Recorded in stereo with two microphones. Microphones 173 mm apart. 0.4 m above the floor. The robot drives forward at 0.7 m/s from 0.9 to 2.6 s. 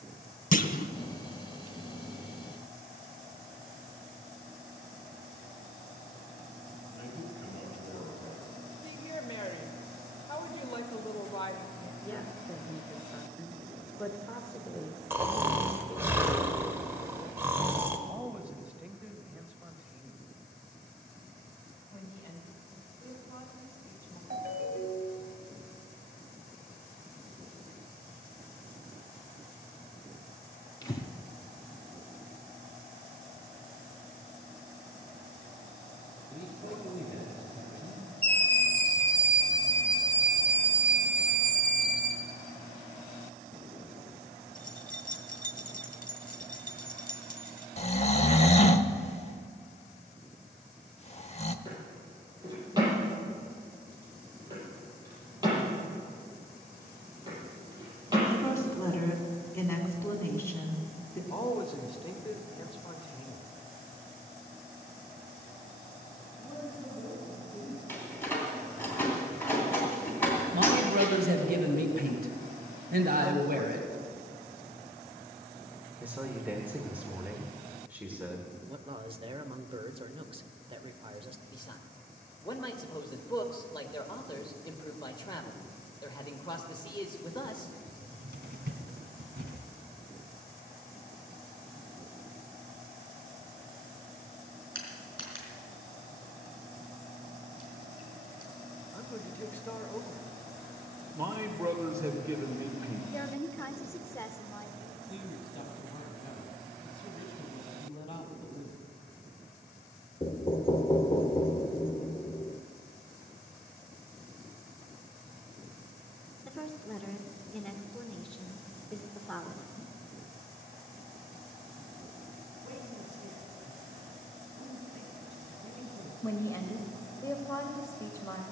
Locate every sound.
0.5 s a clunk: 50° left (ahead or behind), 0.8 m
6.9 s a man speaking: 15° left (ahead or behind), 5.5 m
8.8 s a woman speaking: 30° left (ahead or behind), 1.1 m
12.0 s a woman speaking: 10° left (ahead or behind), 0.9 m
15.1 s snoring: 15° right (ahead or behind), 1.0 m
18.1 s a man speaking: 5° right (ahead or behind), 1.4 m
21.9 s a woman speaking: 25° left (ahead or behind), 2.5 m
24.3 s a ringtone: 65° right (ahead or behind), 1.9 m
30.8 s breathing: 25° left (ahead or behind), 1.1 m
36.3 s a man speaking: 60° right (ahead or behind), 4 m
38.2 s a scream: 10° left (ahead or behind), 3.5 m
44.5 s keys jangling: 45° left (ahead or behind), 1.4 m
47.8 s snoring: 40° left (ahead or behind), 0.7 m
51.6 s a drawer: 25° right (ahead or behind), 7 m
58.3 s a woman speaking: 15° left (ahead or behind), 2.5 m
61.3 s a man speaking: 30° left (ahead or behind), 1.3 m
66.4 s a woman speaking: 10° right (ahead or behind), 4 m
67.9 s a door slam: 10° left (ahead or behind), 2.5 m
70.5 s a man speaking: 60° right (ahead or behind), 2.0 m
76.0 s a man speaking: 10° right (ahead or behind), 1.4 m
78.7 s a man speaking: 30° right (ahead or behind), 0.9 m
81.5 s a man speaking: 25° left (ahead or behind), 1.3 m
87.9 s a cupboard door: 80° right, 1.6 m
94.8 s crushing: 25° left (ahead or behind), 4 m
98.9 s a man speaking: 10° left (ahead or behind), 1.2 m
101.2 s a man speaking: 15° right (ahead or behind), 1.7 m
103.1 s a woman speaking: 15° left (ahead or behind), 0.8 m
104.8 s a man speaking: 30° left (ahead or behind), 2.5 m
110.2 s knocking: 30° left (ahead or behind), 0.6 m
116.5 s a woman speaking: 5° left (ahead or behind), 1.0 m
122.5 s a man speaking: 40° right (ahead or behind), 4.5 m
126.2 s a woman speaking: 15° left (ahead or behind), 1.5 m